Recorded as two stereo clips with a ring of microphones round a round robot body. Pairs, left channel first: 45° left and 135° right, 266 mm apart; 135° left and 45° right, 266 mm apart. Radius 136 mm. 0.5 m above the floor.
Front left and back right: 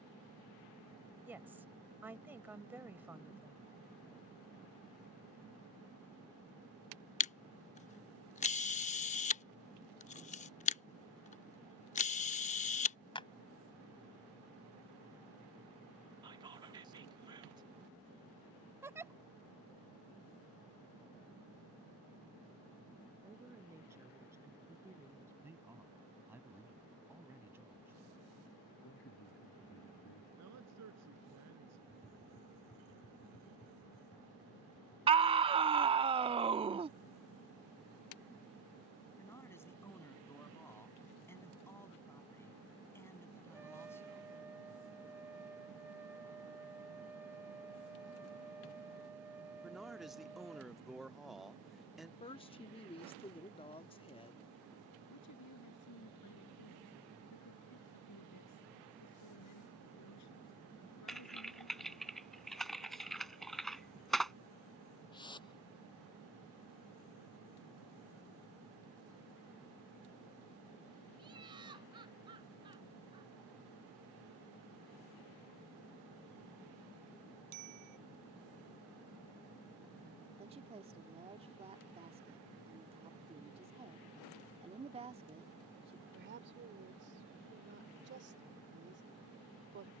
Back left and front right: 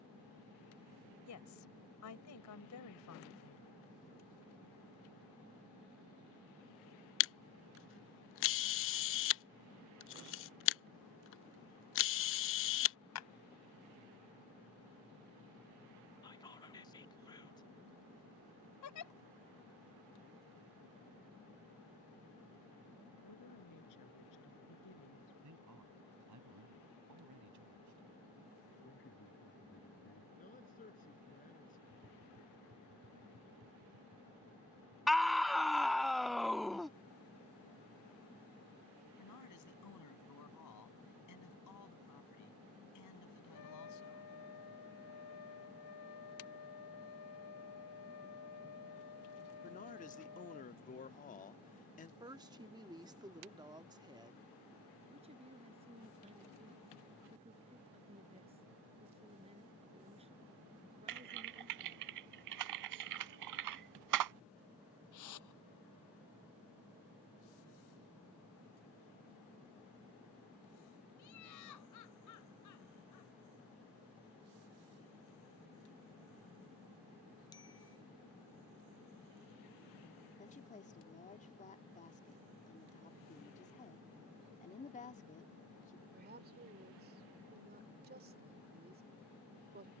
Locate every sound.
1.2 s a woman speaking: 140° left
7.2 s a camera shutter: 105° left
13.2 s a clap: 115° left
16.2 s whispering: straight behind
18.8 s a giggle: 145° left
23.2 s a woman speaking: 145° left
25.4 s a man speaking: 55° right
28.8 s a man speaking: 90° left
30.4 s a man speaking: 165° right
31.9 s tapping: 20° right
35.1 s a scream: 135° right
39.2 s a man speaking: 125° left
43.5 s a trumpet: 140° left
49.6 s a man speaking: 135° left
52.2 s a woman speaking: 5° left
55.1 s a woman speaking: 25° left
61.1 s typing on a keyboard: 45° right
65.1 s a whoosh: 120° left
71.2 s laughter: 150° left
77.5 s a bicycle bell: 150° right
80.4 s a woman speaking: 175° left
86.1 s a woman speaking: 95° right